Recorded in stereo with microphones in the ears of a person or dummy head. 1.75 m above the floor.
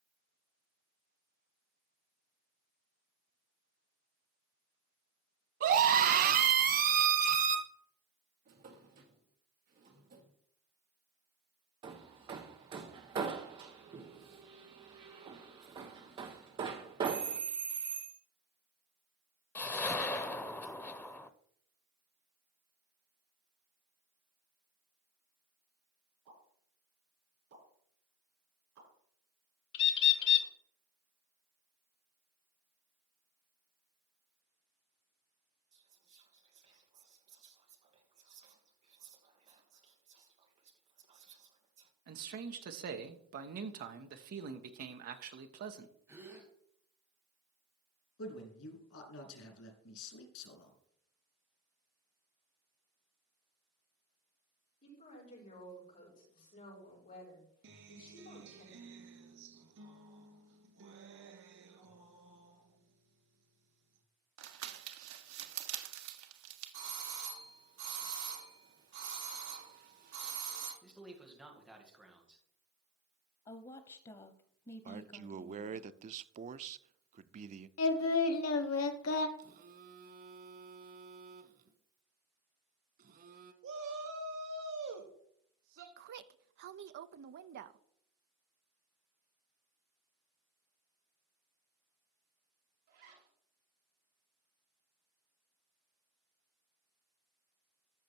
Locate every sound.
5.6 s a scream: 55° right (ahead or behind), 1.4 m
8.4 s a drawer: 40° right (ahead or behind), 1.5 m
11.8 s hammering: 30° right (ahead or behind), 0.8 m
17.0 s a doorbell: 10° right (ahead or behind), 1.1 m
19.6 s a whoosh: 15° left (ahead or behind), 0.8 m
26.3 s a pop: 70° right (ahead or behind), 8 m
29.7 s a bird: 75° left (ahead or behind), 1.2 m
35.7 s whispering: 40° right (ahead or behind), 2 m
42.1 s a man speaking: 50° right (ahead or behind), 0.9 m
46.1 s a gasp: 20° right (ahead or behind), 2.5 m
48.2 s a man speaking: 80° left, 2.5 m
54.8 s a woman speaking: 40° left (ahead or behind), 6.5 m
57.6 s a guitar: 65° right (ahead or behind), 2 m
64.4 s crumpling: 85° right, 1.3 m
66.7 s a doorbell: 65° right (ahead or behind), 4 m
70.8 s a man speaking: 10° right (ahead or behind), 2 m
73.5 s a woman speaking: 30° left (ahead or behind), 0.8 m
74.8 s a man speaking: 35° right (ahead or behind), 0.5 m
77.8 s singing: 85° left, 1.1 m
79.4 s a phone buzzing: 45° right (ahead or behind), 1.4 m
83.6 s a shout: 75° right (ahead or behind), 1.3 m
86.0 s a woman speaking: 60° right (ahead or behind), 0.7 m
92.9 s a zipper: 65° right (ahead or behind), 4.5 m